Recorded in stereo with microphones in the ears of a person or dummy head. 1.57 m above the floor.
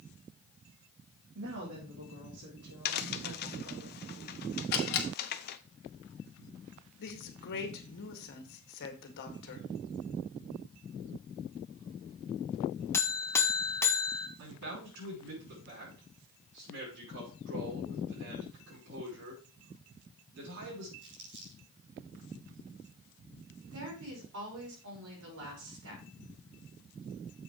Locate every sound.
1.4 s a woman speaking: 70° right (ahead or behind), 2.5 m; by 3.9 s 85° right, 5.5 m
2.9 s a crack: 55° left (ahead or behind), 0.6 m
4.7 s a camera shutter: 55° left (ahead or behind), 1.5 m
7.0 s a man speaking: 60° left (ahead or behind), 1.9 m
12.9 s a buzzer: 15° left (ahead or behind), 0.8 m
14.4 s a man speaking: 60° right (ahead or behind), 5.5 m
21.0 s crumpling: 70° right (ahead or behind), 4.5 m
23.7 s a woman speaking: 75° right (ahead or behind), 4.5 m